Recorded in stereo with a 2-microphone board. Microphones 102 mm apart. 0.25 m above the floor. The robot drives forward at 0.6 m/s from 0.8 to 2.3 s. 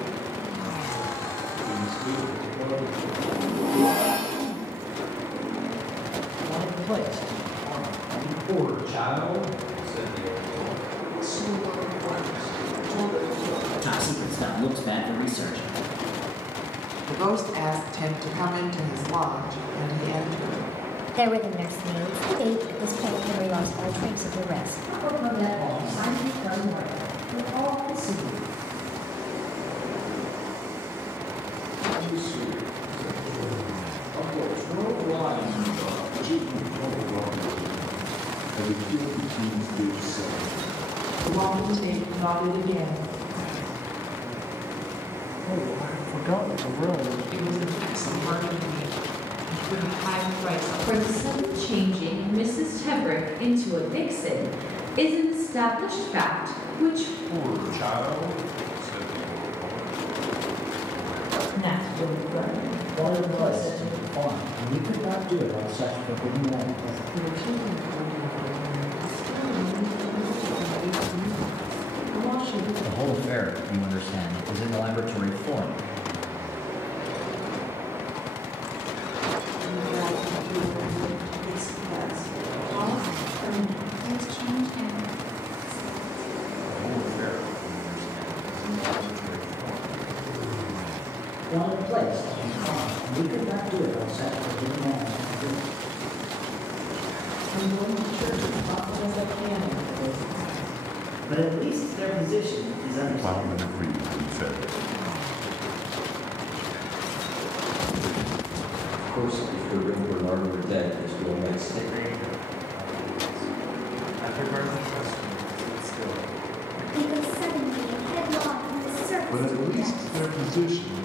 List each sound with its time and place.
1.5 s a man speaking: 45° right (ahead or behind), 5 m
3.0 s a zipper: 55° right (ahead or behind), 4 m
6.5 s a man speaking: 5° right (ahead or behind), 1.8 m
8.5 s a man speaking: 30° right (ahead or behind), 5.5 m
11.0 s a woman speaking: 35° right (ahead or behind), 5.5 m
13.8 s a man speaking: 50° left (ahead or behind), 3 m
17.1 s a woman speaking: 40° right (ahead or behind), 2.5 m
21.2 s a woman speaking: 20° right (ahead or behind), 0.9 m
22.7 s a woman speaking: 15° right (ahead or behind), 1.1 m
24.9 s a man speaking: 60° right (ahead or behind), 5 m
31.8 s a man speaking: 65° right (ahead or behind), 3 m
36.1 s a man speaking: 35° left (ahead or behind), 3 m
41.2 s a woman speaking: 45° right (ahead or behind), 3 m
45.5 s a man speaking: 25° left (ahead or behind), 1.1 m
47.3 s a woman speaking: 10° left (ahead or behind), 2.5 m
50.9 s a woman speaking: 30° right (ahead or behind), 4.5 m
57.3 s a man speaking: 35° right (ahead or behind), 1.9 m
61.5 s a woman speaking: 50° left (ahead or behind), 2.5 m
63.0 s a man speaking: 40° right (ahead or behind), 4 m
67.1 s a woman speaking: 65° right (ahead or behind), 2.5 m
72.8 s a man speaking: 20° left (ahead or behind), 1.2 m
79.6 s a woman speaking: 50° right (ahead or behind), 5.5 m
84.0 s a woman speaking: 55° left (ahead or behind), 2.5 m
86.7 s a man speaking: 30° right (ahead or behind), 1.5 m
91.5 s a man speaking: 5° left (ahead or behind), 3.5 m
97.5 s a woman speaking: 65° right (ahead or behind), 5.5 m
101.3 s a man speaking: 15° right (ahead or behind), 3 m
103.1 s a man speaking: 20° right (ahead or behind), 1.1 m
108.9 s a man speaking: 70° right (ahead or behind), 4.5 m
111.9 s a man speaking: 35° right (ahead or behind), 1.8 m
116.9 s a woman speaking: 20° right (ahead or behind), 3 m
119.3 s a man speaking: 40° left (ahead or behind), 1.7 m